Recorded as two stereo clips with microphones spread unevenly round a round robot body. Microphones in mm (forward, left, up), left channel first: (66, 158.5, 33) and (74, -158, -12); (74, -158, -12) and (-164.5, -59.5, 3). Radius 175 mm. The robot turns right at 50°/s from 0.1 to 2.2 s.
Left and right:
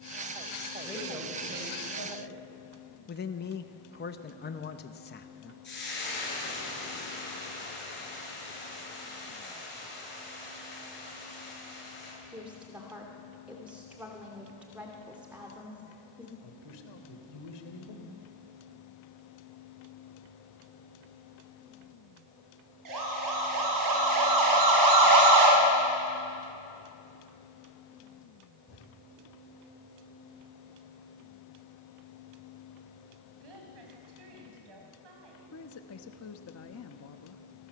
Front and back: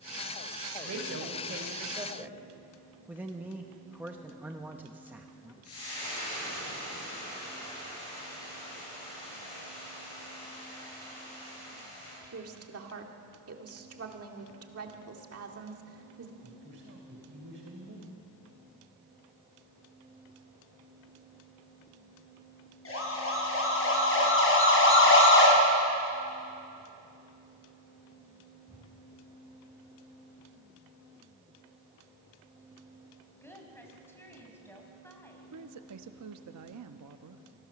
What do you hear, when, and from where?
0.8 s a woman speaking: 170° left, 4 m; by 2.4 s 120° right, 4 m
3.1 s a man speaking: 75° left, 0.8 m
5.6 s frying: 35° left, 8.5 m
12.2 s a woman speaking: 170° right, 2.5 m
16.4 s a man speaking: 95° left, 2.5 m
22.9 s a siren: 60° right, 7.5 m; by 25.5 s 70° right, 6.5 m
28.7 s an explosion: 75° left, 3 m
33.3 s a woman speaking: 105° right, 5 m
35.5 s a woman speaking: 145° left, 0.9 m